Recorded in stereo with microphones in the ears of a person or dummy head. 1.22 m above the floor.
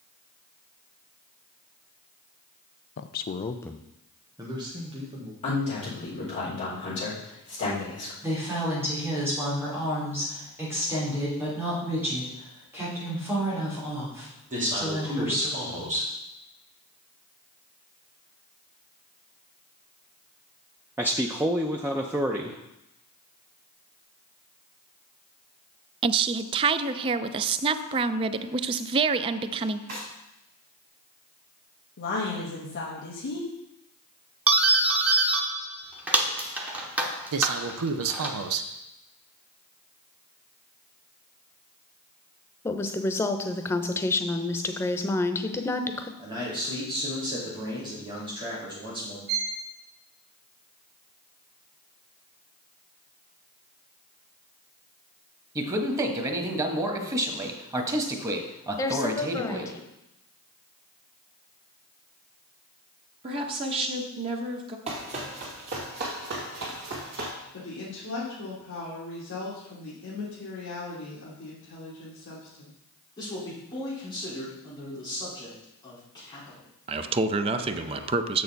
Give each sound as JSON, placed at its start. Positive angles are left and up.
{"t": 3.0, "sound": "a man speaking", "side_deg": 55, "distance_m": 0.5}
{"t": 5.4, "sound": "a man speaking", "side_deg": 40, "distance_m": 4.0}
{"t": 8.2, "sound": "a woman speaking", "side_deg": 0, "distance_m": 3.0}
{"t": 14.5, "sound": "a man speaking", "side_deg": -30, "distance_m": 3.5}
{"t": 21.0, "sound": "a man speaking", "side_deg": -15, "distance_m": 0.5}
{"t": 26.0, "sound": "a woman speaking", "side_deg": -35, "distance_m": 0.5}
{"t": 29.9, "sound": "a drawer", "side_deg": -40, "distance_m": 4.5}
{"t": 32.0, "sound": "a woman speaking", "side_deg": 60, "distance_m": 1.5}
{"t": 34.5, "sound": "a doorbell", "side_deg": -10, "distance_m": 1.0}
{"t": 37.3, "sound": "a man speaking", "side_deg": -65, "distance_m": 0.7}
{"t": 42.6, "sound": "a woman speaking", "side_deg": 10, "distance_m": 0.8}
{"t": 46.2, "sound": "a man speaking", "side_deg": -15, "distance_m": 3.0}
{"t": 49.3, "sound": "a violin", "side_deg": -60, "distance_m": 2.0}
{"t": 55.5, "sound": "a man speaking", "side_deg": -25, "distance_m": 1.2}
{"t": 58.8, "sound": "a woman speaking", "side_deg": 15, "distance_m": 1.0}
{"t": 63.2, "sound": "a woman speaking", "side_deg": -35, "distance_m": 0.9}
{"t": 64.9, "sound": "running footsteps", "side_deg": -40, "distance_m": 1.6}
{"t": 67.5, "sound": "a woman speaking", "side_deg": 70, "distance_m": 2.5}
{"t": 73.2, "sound": "a man speaking", "side_deg": 30, "distance_m": 4.0}
{"t": 76.9, "sound": "a man speaking", "side_deg": -30, "distance_m": 0.5}